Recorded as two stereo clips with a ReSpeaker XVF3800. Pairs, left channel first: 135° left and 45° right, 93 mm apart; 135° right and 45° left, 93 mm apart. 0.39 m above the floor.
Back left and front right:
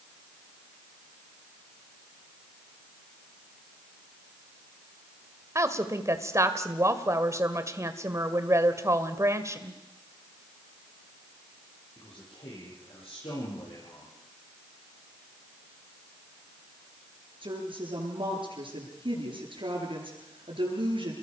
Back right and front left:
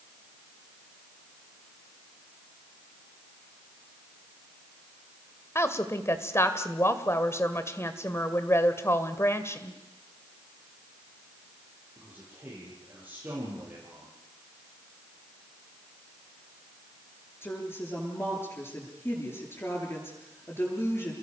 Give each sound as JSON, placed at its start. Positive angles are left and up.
{"t": 5.5, "sound": "a woman speaking", "azimuth_deg": -85, "distance_m": 1.9}
{"t": 12.0, "sound": "a man speaking", "azimuth_deg": 115, "distance_m": 8.5}
{"t": 17.4, "sound": "a woman speaking", "azimuth_deg": -70, "distance_m": 7.5}